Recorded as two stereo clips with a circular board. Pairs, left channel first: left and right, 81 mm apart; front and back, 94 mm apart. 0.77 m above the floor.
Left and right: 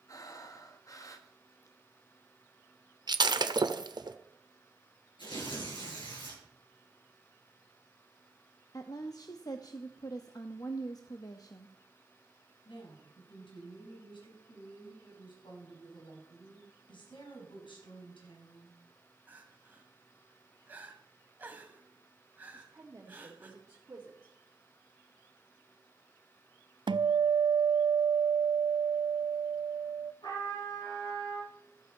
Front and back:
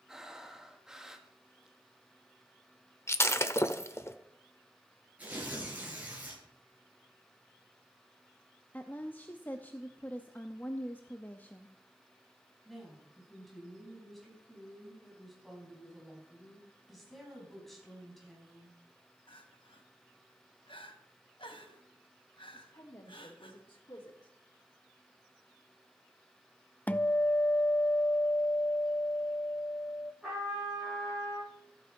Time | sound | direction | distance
0.1 | breathing | 100° left | 1.3 m
3.1 | breaking glass | 60° right | 0.8 m
5.2 | tearing paper | 105° left | 7.5 m
8.7 | a woman speaking | 65° left | 0.8 m
12.7 | a woman speaking | 90° left | 5 m
19.3 | crying | 20° right | 2.0 m
22.5 | a woman speaking | 40° right | 2.5 m
26.9 | a guitar | 75° right | 0.5 m
30.2 | a trumpet | 95° left | 9.5 m